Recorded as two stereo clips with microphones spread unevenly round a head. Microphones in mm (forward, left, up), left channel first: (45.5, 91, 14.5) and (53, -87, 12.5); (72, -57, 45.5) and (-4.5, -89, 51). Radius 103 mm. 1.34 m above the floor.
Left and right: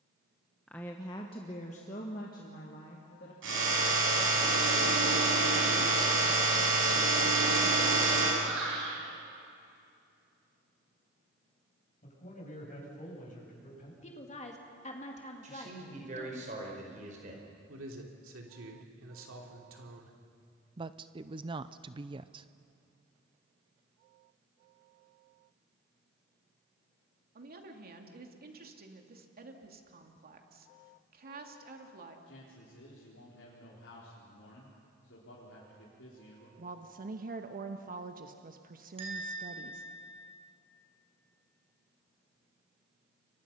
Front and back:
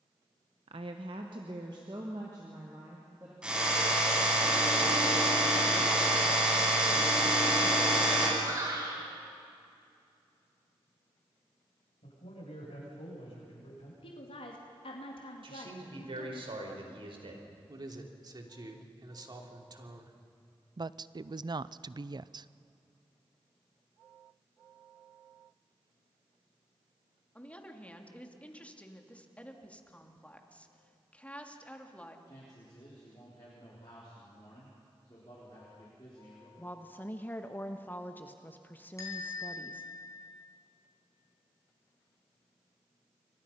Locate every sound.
0.7 s a woman speaking: straight behind, 1.0 m; by 3.3 s 135° left, 2.5 m
3.4 s a drill: 80° right, 9.5 m
8.4 s a shout: 110° right, 5.5 m
12.0 s a man speaking: 45° left, 7.5 m
14.0 s a woman speaking: 40° left, 2.5 m
15.4 s a man speaking: 145° right, 5 m
17.7 s a man speaking: 120° right, 3 m
20.8 s a woman speaking: 145° right, 0.6 m
27.4 s a woman speaking: 50° right, 2.5 m
32.3 s a man speaking: 85° left, 4.5 m
36.6 s a woman speaking: 45° right, 1.2 m
39.0 s a bell: 30° right, 5.5 m